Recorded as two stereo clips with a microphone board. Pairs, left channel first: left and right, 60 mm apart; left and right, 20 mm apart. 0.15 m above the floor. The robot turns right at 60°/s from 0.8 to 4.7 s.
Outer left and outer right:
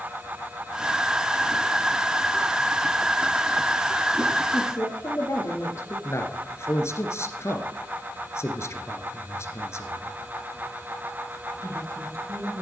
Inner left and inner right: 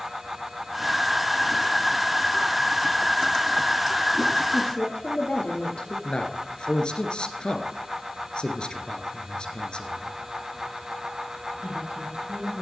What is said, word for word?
What from the bottle? No. Oh, in Scoot's trunk, said Mister Fogg, in responsibility.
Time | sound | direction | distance
4.5 | a woman speaking | 60° left (ahead or behind) | 3 m
6.0 | a man speaking | 50° left (ahead or behind) | 2 m
11.6 | a woman speaking | 70° right (ahead or behind) | 5 m